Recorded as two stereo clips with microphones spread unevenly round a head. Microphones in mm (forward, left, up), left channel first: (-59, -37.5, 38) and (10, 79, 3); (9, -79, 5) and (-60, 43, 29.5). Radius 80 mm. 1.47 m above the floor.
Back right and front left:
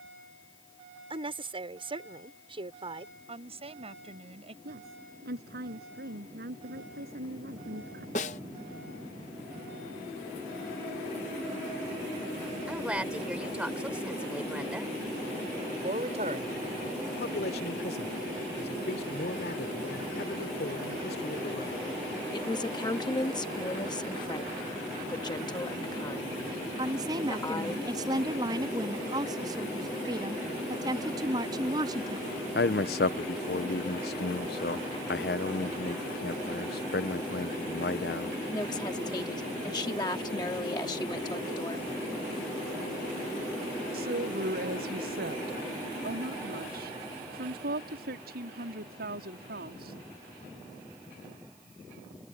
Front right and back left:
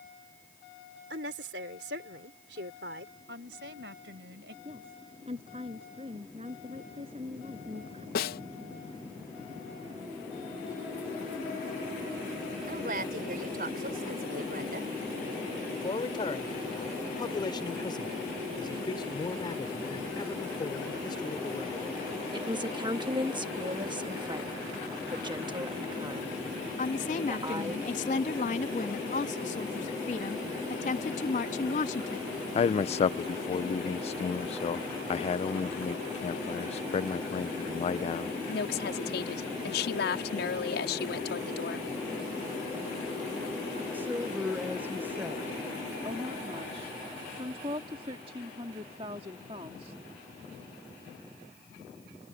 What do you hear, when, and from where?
1.1 s a woman speaking: 110° left
3.3 s a woman speaking: 110° left
4.7 s a woman speaking: 60° left
8.2 s a snare drum: 75° right
12.7 s a woman speaking: 140° left
15.7 s a man speaking: 5° left
17.2 s a man speaking: 120° right
22.3 s a woman speaking: straight behind
26.8 s a woman speaking: 10° right
32.5 s a man speaking: 110° right
38.5 s a woman speaking: 55° right
43.9 s a woman speaking: 40° left
46.0 s a woman speaking: 60° left